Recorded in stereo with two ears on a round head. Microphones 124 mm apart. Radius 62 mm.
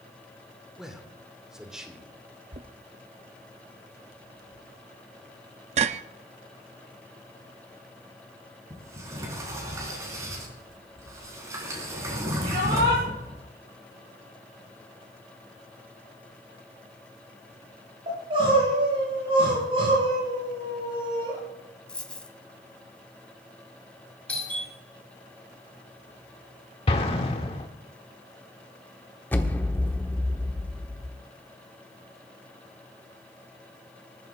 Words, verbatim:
Well, said she,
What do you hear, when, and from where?
0.8 s a man speaking: 5° right (ahead or behind), 2.5 m
2.5 s knocking: 45° right (ahead or behind), 0.6 m
8.7 s a sliding door: 20° right (ahead or behind), 4.5 m
12.4 s a shout: 50° right (ahead or behind), 9.5 m
18.1 s crying: 40° right (ahead or behind), 9.5 m
21.9 s a dropped coin: 5° left (ahead or behind), 1.2 m
24.3 s a doorbell: 10° left (ahead or behind), 8.5 m
26.9 s an explosion: 40° left (ahead or behind), 1.7 m
29.3 s an explosion: 15° left (ahead or behind), 1.1 m